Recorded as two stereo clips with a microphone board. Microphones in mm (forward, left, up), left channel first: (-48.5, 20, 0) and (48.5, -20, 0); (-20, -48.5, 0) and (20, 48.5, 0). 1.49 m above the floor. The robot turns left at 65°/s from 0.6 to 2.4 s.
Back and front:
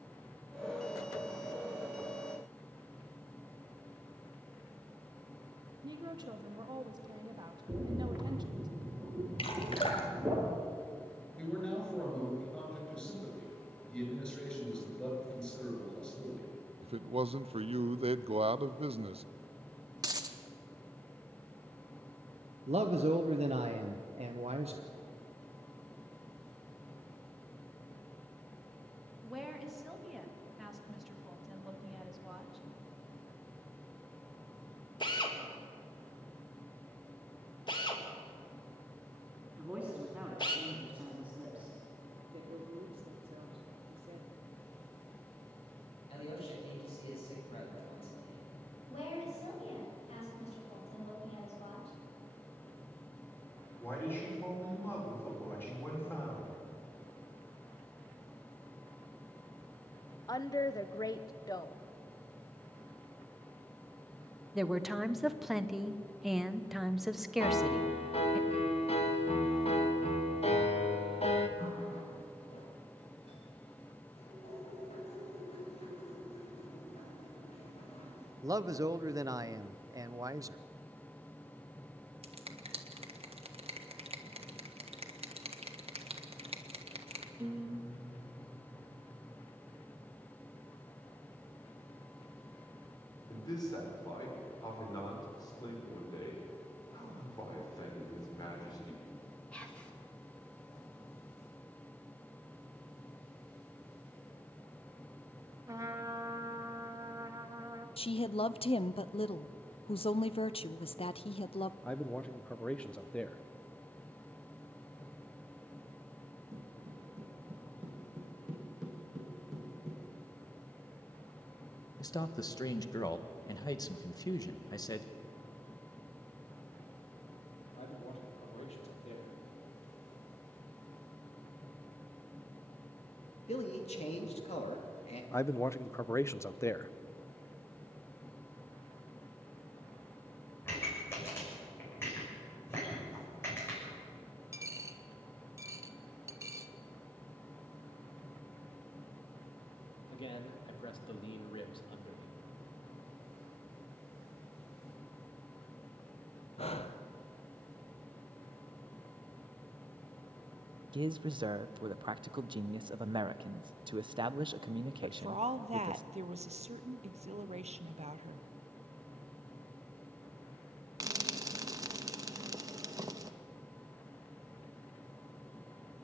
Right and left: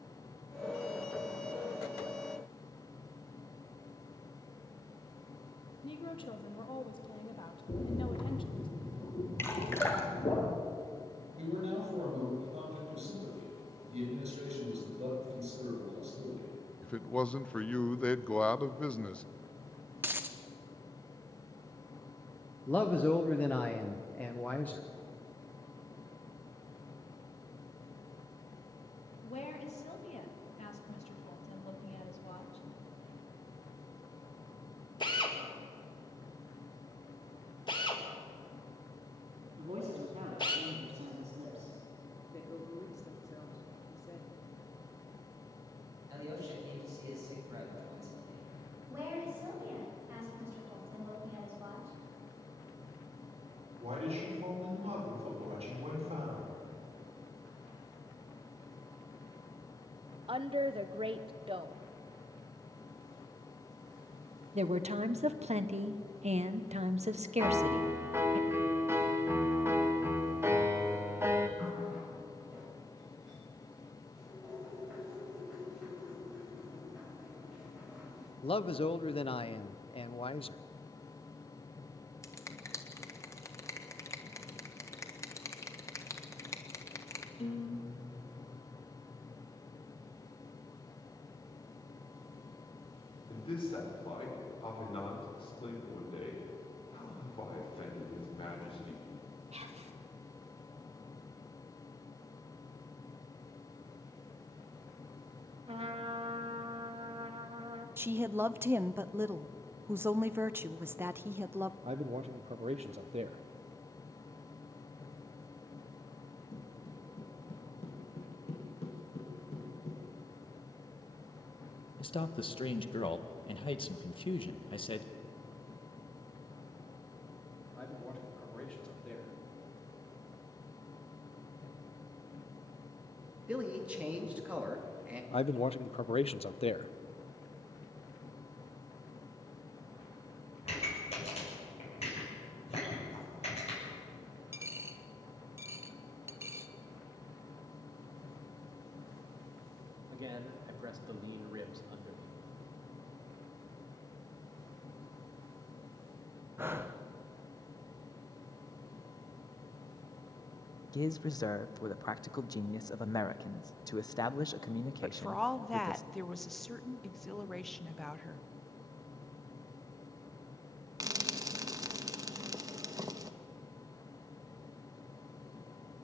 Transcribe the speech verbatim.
Negro children were always playing about, and no attention was paid. We were now for a vote of conflict or sympathy. The administration was abrupt, considerable hostility. If it wasn't for you, they'd go out of business. Love is older than I am, and wives. Where is Sylvia? Asked Mister Fulton, looking at his watch. The voice of his mouth came from Simon's lips. They both moved themselves, he said. Alyosha came to see a sick brother on Wednesday. Where is Sylvia? Asked Mister Fulton, looking at his watch. Why did she fall in love with the watch and what found her? Under the great dome. There were times of plenty and times of scarcity. Love is older than I am, and wiser. And this that Clyde offered not to slave one day. How have I offended his majesty? She had loved him but little, whose only virtue was that he had loved. I've been watching the preparations up there. I stopped the strange girl and hid some confusion. I said, I've been watching the preparations up there. Billy changed color and I've been watching the preparations up there. Again, I pressed the lean ribs under me. Is reserved for the practical genius of Americans to establish a communication. But for all that, with there was a certain exhilaration about her.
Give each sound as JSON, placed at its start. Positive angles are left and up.
{"t": 5.8, "sound": "a woman speaking", "azimuth_deg": -70, "distance_m": 1.3}
{"t": 7.7, "sound": "a splash", "azimuth_deg": -90, "distance_m": 6.0}
{"t": 9.4, "sound": "dripping", "azimuth_deg": 180, "distance_m": 2.5}
{"t": 11.4, "sound": "a man speaking", "azimuth_deg": 80, "distance_m": 9.0}
{"t": 16.8, "sound": "a man speaking", "azimuth_deg": -35, "distance_m": 0.6}
{"t": 20.0, "sound": "a dropped coin", "azimuth_deg": 5, "distance_m": 1.2}
{"t": 22.7, "sound": "a man speaking", "azimuth_deg": -35, "distance_m": 1.0}
{"t": 29.2, "sound": "a woman speaking", "azimuth_deg": -110, "distance_m": 3.0}
{"t": 35.0, "sound": "a drill", "azimuth_deg": -160, "distance_m": 2.5}
{"t": 39.6, "sound": "a man speaking", "azimuth_deg": 55, "distance_m": 3.5}
{"t": 42.3, "sound": "a woman speaking", "azimuth_deg": -50, "distance_m": 2.5}
{"t": 46.1, "sound": "a man speaking", "azimuth_deg": 125, "distance_m": 9.0}
{"t": 48.9, "sound": "a woman speaking", "azimuth_deg": 135, "distance_m": 8.5}
{"t": 53.8, "sound": "a man speaking", "azimuth_deg": 90, "distance_m": 6.0}
{"t": 60.3, "sound": "a woman speaking", "azimuth_deg": 105, "distance_m": 1.0}
{"t": 64.5, "sound": "a woman speaking", "azimuth_deg": 65, "distance_m": 1.0}
{"t": 67.4, "sound": "a piano", "azimuth_deg": 135, "distance_m": 1.7}
{"t": 71.6, "sound": "a running tap", "azimuth_deg": 150, "distance_m": 6.0}
{"t": 78.4, "sound": "a man speaking", "azimuth_deg": -80, "distance_m": 0.7}
{"t": 82.2, "sound": "a finger snap", "azimuth_deg": -50, "distance_m": 1.5}
{"t": 87.4, "sound": "a guitar", "azimuth_deg": -95, "distance_m": 6.0}
{"t": 93.3, "sound": "a man speaking", "azimuth_deg": -150, "distance_m": 6.0}
{"t": 99.5, "sound": "whispering", "azimuth_deg": 80, "distance_m": 2.5}
{"t": 105.7, "sound": "a trumpet", "azimuth_deg": 40, "distance_m": 1.5}
{"t": 108.0, "sound": "a woman speaking", "azimuth_deg": 135, "distance_m": 0.6}
{"t": 111.8, "sound": "a man speaking", "azimuth_deg": 80, "distance_m": 0.6}
{"t": 116.5, "sound": "footsteps", "azimuth_deg": -85, "distance_m": 4.0}
{"t": 122.0, "sound": "a man speaking", "azimuth_deg": -150, "distance_m": 1.2}
{"t": 127.7, "sound": "a man speaking", "azimuth_deg": 165, "distance_m": 4.0}
{"t": 133.5, "sound": "a man speaking", "azimuth_deg": 145, "distance_m": 2.5}
{"t": 135.3, "sound": "a man speaking", "azimuth_deg": -140, "distance_m": 0.6}
{"t": 140.6, "sound": "a pop", "azimuth_deg": -135, "distance_m": 7.0}
{"t": 144.5, "sound": "a dropped coin", "azimuth_deg": 20, "distance_m": 0.9}
{"t": 150.1, "sound": "a man speaking", "azimuth_deg": 120, "distance_m": 1.8}
{"t": 156.6, "sound": "breathing", "azimuth_deg": 135, "distance_m": 0.9}
{"t": 160.9, "sound": "a man speaking", "azimuth_deg": -60, "distance_m": 0.6}
{"t": 165.0, "sound": "a woman speaking", "azimuth_deg": -25, "distance_m": 0.8}
{"t": 171.0, "sound": "frying", "azimuth_deg": 25, "distance_m": 0.9}